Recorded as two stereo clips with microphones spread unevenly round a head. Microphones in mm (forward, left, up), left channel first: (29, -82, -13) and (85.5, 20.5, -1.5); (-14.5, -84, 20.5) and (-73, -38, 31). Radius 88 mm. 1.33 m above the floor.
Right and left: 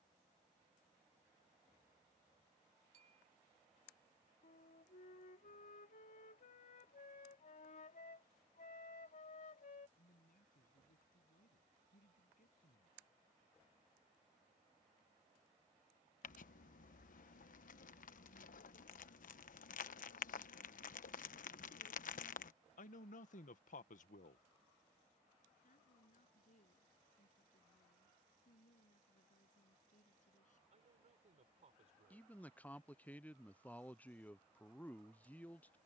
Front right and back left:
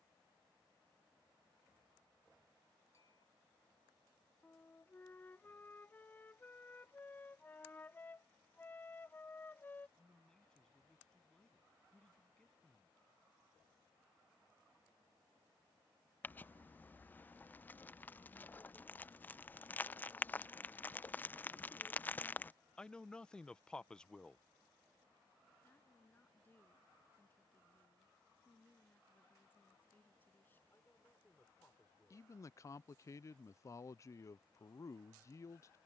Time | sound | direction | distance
2.9 | a bell | 35° left | ?
4.4 | a flute | 105° right | ?
10.0 | a man speaking | 120° right | ?
16.2 | crumpling | 110° right | ?
22.8 | a man speaking | 115° right | ?
25.6 | a woman speaking | 105° right | ?
30.7 | a man speaking | 40° left | ?
32.1 | a man speaking | 50° right | ?